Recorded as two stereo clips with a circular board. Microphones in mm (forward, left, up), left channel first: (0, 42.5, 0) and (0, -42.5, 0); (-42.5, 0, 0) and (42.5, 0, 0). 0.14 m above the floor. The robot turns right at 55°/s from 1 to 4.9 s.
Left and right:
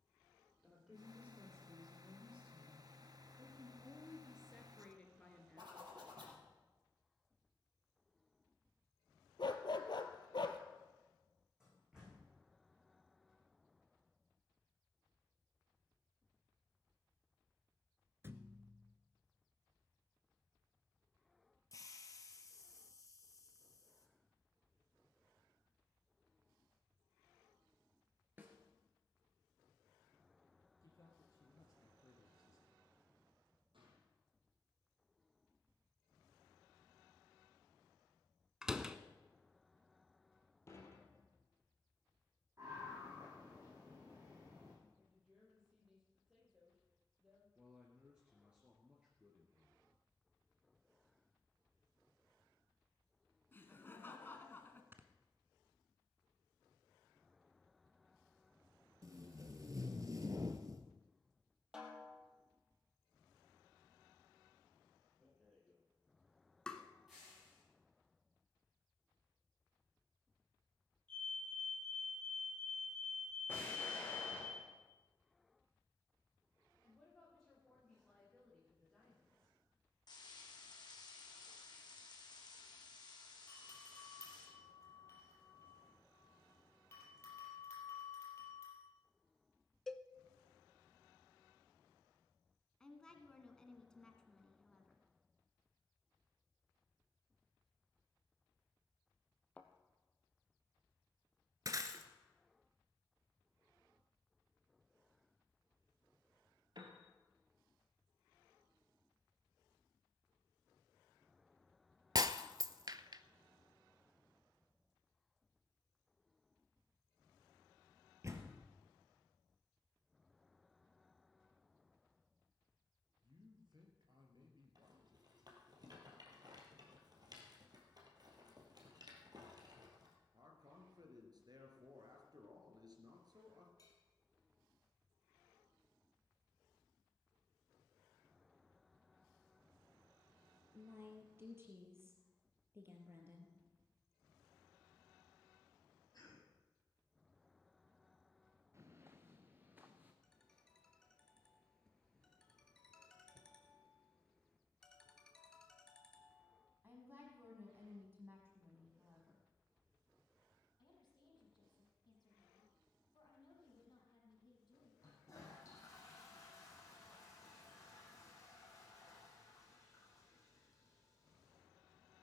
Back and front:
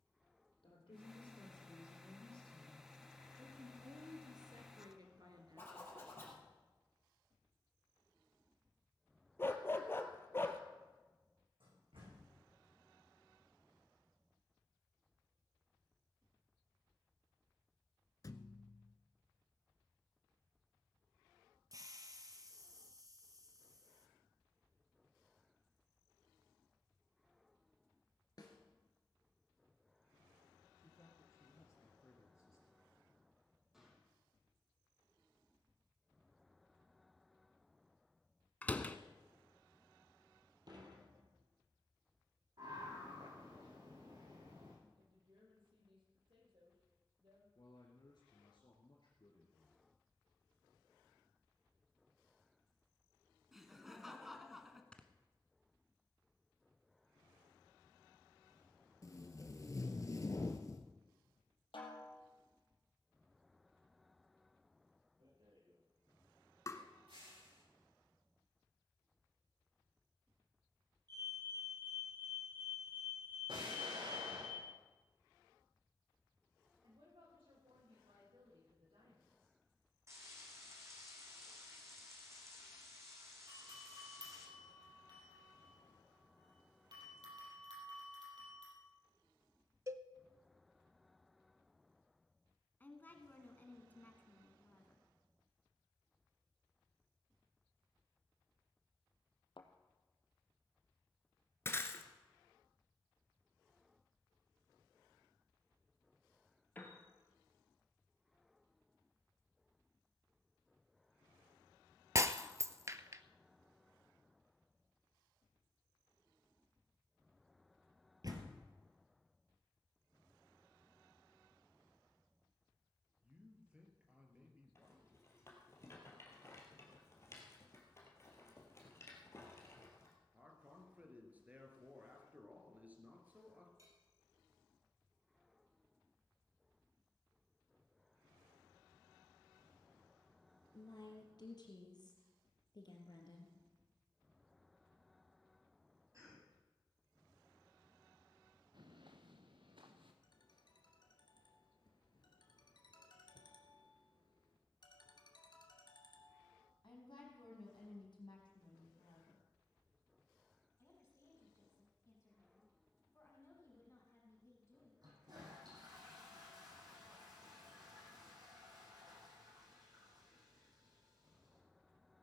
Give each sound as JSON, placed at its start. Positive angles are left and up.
{"t": 0.6, "sound": "a woman speaking", "azimuth_deg": 180, "distance_m": 6.0}
{"t": 3.4, "sound": "a woman speaking", "azimuth_deg": -65, "distance_m": 2.5}
{"t": 5.6, "sound": "a zipper", "azimuth_deg": -120, "distance_m": 4.5}
{"t": 9.4, "sound": "a dog barking", "azimuth_deg": 115, "distance_m": 1.1}
{"t": 11.6, "sound": "a door slam", "azimuth_deg": -10, "distance_m": 7.5}
{"t": 18.2, "sound": "a thud", "azimuth_deg": -145, "distance_m": 0.7}
{"t": 21.7, "sound": "a hiss", "azimuth_deg": 45, "distance_m": 1.2}
{"t": 28.4, "sound": "a snare drum", "azimuth_deg": -155, "distance_m": 2.5}
{"t": 30.8, "sound": "a man speaking", "azimuth_deg": 130, "distance_m": 2.0}
{"t": 33.7, "sound": "a gunshot", "azimuth_deg": -85, "distance_m": 4.5}
{"t": 38.6, "sound": "a door slam", "azimuth_deg": -155, "distance_m": 0.8}
{"t": 40.7, "sound": "dishes clattering", "azimuth_deg": 35, "distance_m": 2.5}
{"t": 42.6, "sound": "a scream", "azimuth_deg": -35, "distance_m": 7.5}
{"t": 45.0, "sound": "a woman speaking", "azimuth_deg": -5, "distance_m": 5.5}
{"t": 47.5, "sound": "a man speaking", "azimuth_deg": -165, "distance_m": 2.5}
{"t": 53.5, "sound": "laughter", "azimuth_deg": 80, "distance_m": 1.5}
{"t": 54.9, "sound": "snoring", "azimuth_deg": -115, "distance_m": 1.1}
{"t": 59.0, "sound": "tape being pulled", "azimuth_deg": -135, "distance_m": 1.1}
{"t": 61.7, "sound": "a snare drum", "azimuth_deg": -170, "distance_m": 3.0}
{"t": 65.2, "sound": "a rattle", "azimuth_deg": -5, "distance_m": 9.5}
{"t": 66.7, "sound": "tapping", "azimuth_deg": 165, "distance_m": 1.2}
{"t": 71.1, "sound": "a fire alarm", "azimuth_deg": 15, "distance_m": 3.5}
{"t": 73.5, "sound": "an explosion", "azimuth_deg": 20, "distance_m": 4.5}
{"t": 76.8, "sound": "a woman speaking", "azimuth_deg": 5, "distance_m": 9.5}
{"t": 80.1, "sound": "frying", "azimuth_deg": 55, "distance_m": 2.5}
{"t": 83.5, "sound": "a doorbell", "azimuth_deg": 35, "distance_m": 4.5}
{"t": 89.9, "sound": "a cowbell", "azimuth_deg": 5, "distance_m": 0.6}
{"t": 92.8, "sound": "a woman speaking", "azimuth_deg": 160, "distance_m": 1.6}
{"t": 99.6, "sound": "a thud", "azimuth_deg": 165, "distance_m": 1.4}
{"t": 101.7, "sound": "breaking glass", "azimuth_deg": -125, "distance_m": 1.2}
{"t": 106.8, "sound": "a piano", "azimuth_deg": -115, "distance_m": 2.0}
{"t": 112.2, "sound": "breaking glass", "azimuth_deg": -55, "distance_m": 0.6}
{"t": 118.2, "sound": "a door slam", "azimuth_deg": -40, "distance_m": 1.8}
{"t": 123.2, "sound": "a man speaking", "azimuth_deg": -75, "distance_m": 3.0}
{"t": 124.8, "sound": "a rattle", "azimuth_deg": -125, "distance_m": 2.5}
{"t": 130.3, "sound": "a man speaking", "azimuth_deg": -70, "distance_m": 2.5}
{"t": 133.8, "sound": "a bell", "azimuth_deg": 45, "distance_m": 3.0}
{"t": 140.7, "sound": "a woman speaking", "azimuth_deg": -150, "distance_m": 3.0}
{"t": 146.1, "sound": "a cough", "azimuth_deg": 55, "distance_m": 5.5}
{"t": 148.7, "sound": "footsteps", "azimuth_deg": -35, "distance_m": 1.2}
{"t": 150.2, "sound": "a ringtone", "azimuth_deg": 170, "distance_m": 1.8}
{"t": 156.8, "sound": "a woman speaking", "azimuth_deg": -155, "distance_m": 5.0}
{"t": 160.8, "sound": "a woman speaking", "azimuth_deg": 125, "distance_m": 5.5}
{"t": 165.0, "sound": "a toilet flushing", "azimuth_deg": 40, "distance_m": 4.5}